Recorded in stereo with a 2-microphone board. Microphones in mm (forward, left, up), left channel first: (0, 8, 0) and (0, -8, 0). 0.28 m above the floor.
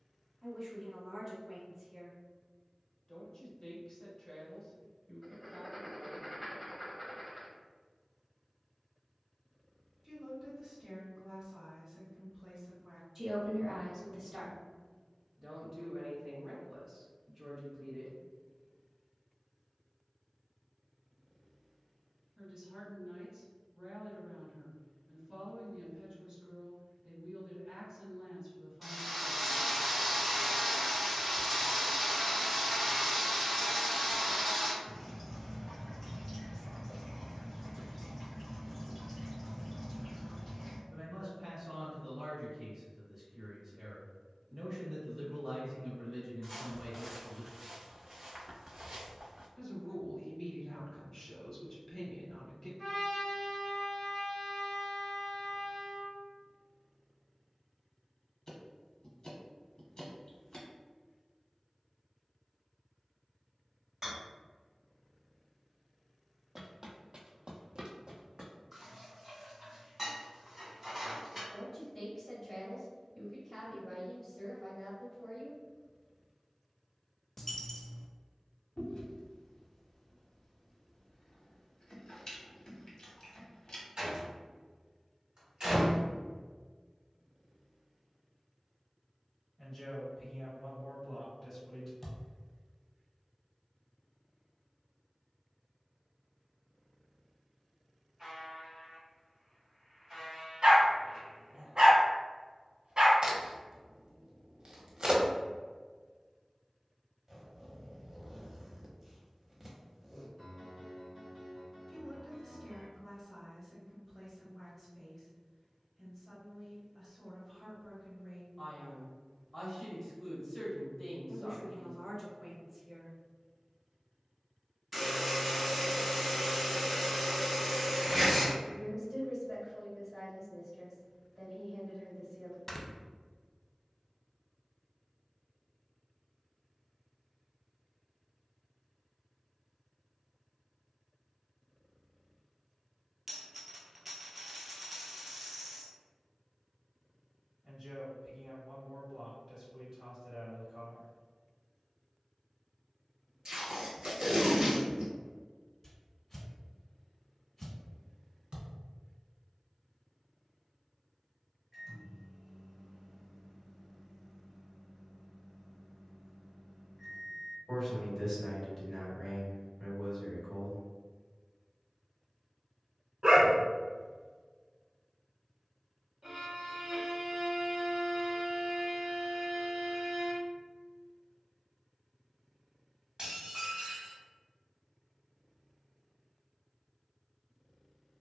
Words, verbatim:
I wish we had a large acquaintance here. Don't you think, said Traddles, you could probably write it? She looked at the staring glass eyes and complacent wax. She opened her eyes with a start. Don't do anything reckless, Georgie pleaded. Her disheartened knights rallied around her, and following the impetuous girl, they wielded axe and lance for the final But I must pass on to the larger cases of this curious era. The notion that the liberalizing of religion in some way helps political. As a rule, immediate outcome shows which opinion on a given Don't you think, said Traddles, you could copy writing, sir, if I got them for you? And Joe, picking up one more block, desperately t- He looked at the staring glass eyes and complacent wax face, and suddenly a sort of heartbroken rage. I, um, I should exclude certain things, I Socrates. wish we had a large acquaintance here. The groom stood respectfully beside his mistress. Then he handed her the sealed. And Joe, picking up one more block, desperately tossed it out of the car. Fortunately, this night it did not rain, but it was very cold.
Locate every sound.
0.4 s a woman speaking: 15° right (ahead or behind), 1.0 m
3.1 s a woman speaking: 35° left (ahead or behind), 1.1 m
5.2 s writing: 5° right (ahead or behind), 0.8 m
10.0 s a woman speaking: 20° right (ahead or behind), 0.9 m
13.2 s a woman speaking: 30° right (ahead or behind), 1.7 m
15.4 s a woman speaking: 15° right (ahead or behind), 0.9 m
22.4 s a woman speaking: 40° right (ahead or behind), 1.7 m
28.8 s a drill: 5° right (ahead or behind), 1.5 m
34.8 s dripping: 10° left (ahead or behind), 1.4 m
40.9 s a man speaking: 20° right (ahead or behind), 0.9 m
46.4 s footsteps: 25° left (ahead or behind), 0.7 m; by 49.5 s 65° right (ahead or behind), 1.5 m
49.6 s a woman speaking: 35° left (ahead or behind), 1.4 m
52.8 s a trumpet: 20° left (ahead or behind), 1.7 m
58.5 s ticking: 45° left (ahead or behind), 0.9 m
64.0 s a rattle: 35° right (ahead or behind), 1.4 m
66.5 s footsteps: 25° right (ahead or behind), 0.6 m; by 68.5 s 55° right (ahead or behind), 0.9 m
68.7 s dishes clattering: 10° right (ahead or behind), 1.6 m
71.5 s a woman speaking: 15° left (ahead or behind), 0.9 m
77.4 s a dropped coin: 25° left (ahead or behind), 0.7 m
78.8 s chewing: 50° left (ahead or behind), 0.9 m
84.0 s a door slam: 55° right (ahead or behind), 1.5 m
89.6 s a man speaking: 10° left (ahead or behind), 0.9 m
92.0 s a thud: 15° left (ahead or behind), 0.9 m
98.2 s a buzzer: 35° right (ahead or behind), 1.7 m
100.6 s a dog barking: 65° right (ahead or behind), 0.9 m
103.2 s a crack: 45° right (ahead or behind), 0.6 m
107.3 s a zipper: 15° right (ahead or behind), 0.7 m
110.4 s a piano: 5° right (ahead or behind), 1.2 m
111.9 s a woman speaking: 5° left (ahead or behind), 0.9 m
118.6 s a man speaking: 15° left (ahead or behind), 1.0 m
121.3 s a woman speaking: 20° right (ahead or behind), 0.9 m
124.9 s a buzzer: 5° right (ahead or behind), 1.7 m
128.6 s a woman speaking: 15° right (ahead or behind), 1.9 m
132.7 s snoring: 25° left (ahead or behind), 0.5 m
143.3 s a dropped coin: 10° right (ahead or behind), 0.8 m
147.6 s a man speaking: 30° right (ahead or behind), 1.5 m
153.4 s tape being pulled: 40° right (ahead or behind), 1.0 m
155.8 s a whoosh: 15° left (ahead or behind), 0.8 m
158.5 s a thud: 55° right (ahead or behind), 0.8 m
161.7 s a microwave: 5° right (ahead or behind), 1.2 m
167.7 s a man speaking: 15° left (ahead or behind), 1.3 m
173.2 s a dog barking: 55° right (ahead or behind), 0.8 m
176.2 s a violin: 45° right (ahead or behind), 0.8 m
183.2 s dishes clattering: 45° right (ahead or behind), 1.3 m